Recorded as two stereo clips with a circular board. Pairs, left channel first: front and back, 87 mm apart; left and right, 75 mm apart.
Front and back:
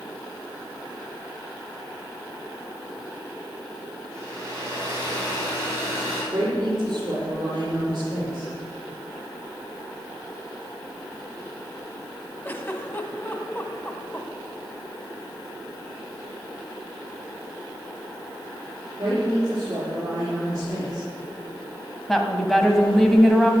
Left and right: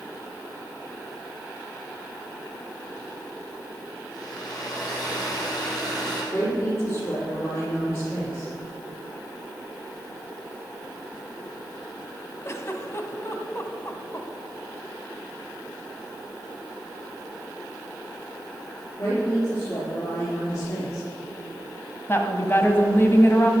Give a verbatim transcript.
Don't need to sweat while lying on his face. Don't need to sweat while lying on his face. That would be better than leaving it around.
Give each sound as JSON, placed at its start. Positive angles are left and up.
{"t": 4.1, "sound": "a hair dryer", "azimuth_deg": 125, "distance_m": 5.5}
{"t": 6.3, "sound": "a woman speaking", "azimuth_deg": 140, "distance_m": 6.0}
{"t": 12.4, "sound": "a giggle", "azimuth_deg": 55, "distance_m": 1.3}
{"t": 19.0, "sound": "a woman speaking", "azimuth_deg": 135, "distance_m": 6.5}
{"t": 22.1, "sound": "a woman speaking", "azimuth_deg": 85, "distance_m": 1.7}